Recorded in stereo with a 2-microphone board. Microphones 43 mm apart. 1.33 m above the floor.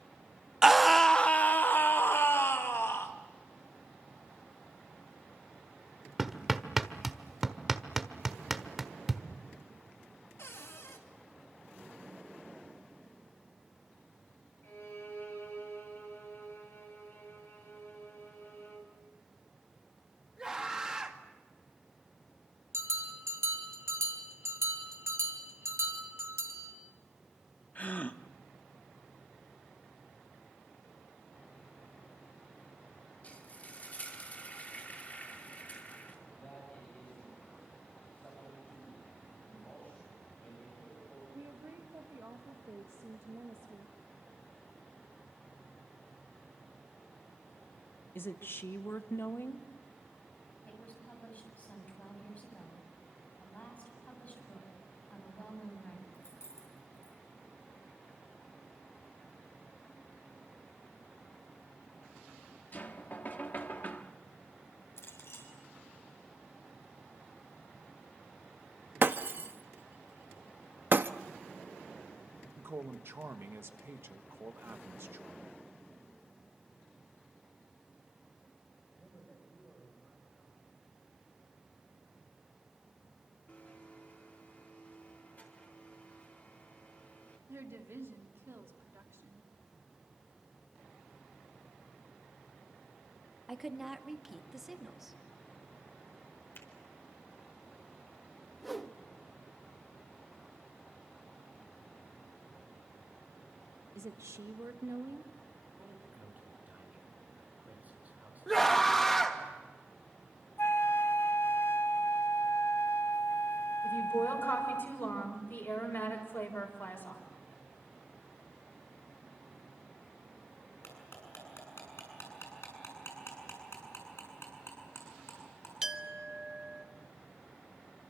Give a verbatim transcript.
Is it she worth knowing? It was published some twelve years ago, the last published book on a well-known writer. You call him charming as Pater called Athens charming. Their division kills production. I could not repeat the signals. Is it she worth knowing? If you boil coffee too long, the aromatic flavor flies off.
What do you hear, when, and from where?
0.6 s a scream: 15° right (ahead or behind), 0.7 m; by 3.1 s 65° left (ahead or behind), 2 m
6.2 s hammering: 10° right (ahead or behind), 1.4 m
10.4 s a cupboard door: 70° left (ahead or behind), 2.5 m
14.6 s a violin: 60° left (ahead or behind), 7 m
20.4 s a scream: 15° right (ahead or behind), 2.5 m
22.7 s a bell: 80° right, 2.5 m
27.8 s a gasp: 35° left (ahead or behind), 0.9 m
33.2 s frying: 35° left (ahead or behind), 2.5 m
36.3 s a man speaking: 30° left (ahead or behind), 7.5 m
41.3 s a woman speaking: 75° right (ahead or behind), 1.5 m
48.1 s a woman speaking: 55° left (ahead or behind), 1.2 m
50.6 s a woman speaking: 30° left (ahead or behind), 7.5 m
56.1 s keys jangling: 85° left, 7.5 m
62.7 s knocking: 40° left (ahead or behind), 1.5 m
65.0 s a clink: 65° left (ahead or behind), 6.5 m
69.0 s breaking glass: 50° right (ahead or behind), 0.9 m
72.6 s a man speaking: 60° right (ahead or behind), 1.4 m
78.9 s a man speaking: 5° right (ahead or behind), 7.5 m
83.5 s a blender: 35° left (ahead or behind), 4 m
87.5 s a woman speaking: 65° right (ahead or behind), 3 m
93.5 s a woman speaking: 10° right (ahead or behind), 2 m
96.5 s a finger snap: 60° left (ahead or behind), 5 m
98.6 s a whoosh: centre (ahead or behind), 1.3 m
104.0 s a woman speaking: 85° right, 1.7 m
105.8 s a man speaking: 40° right (ahead or behind), 5 m
108.5 s a scream: 10° left (ahead or behind), 2.5 m
110.6 s a flute: 55° left (ahead or behind), 0.8 m
113.8 s a woman speaking: 55° left (ahead or behind), 6.5 m
120.8 s cutlery clinking: 60° left (ahead or behind), 8 m
125.8 s a clink: 15° right (ahead or behind), 1.5 m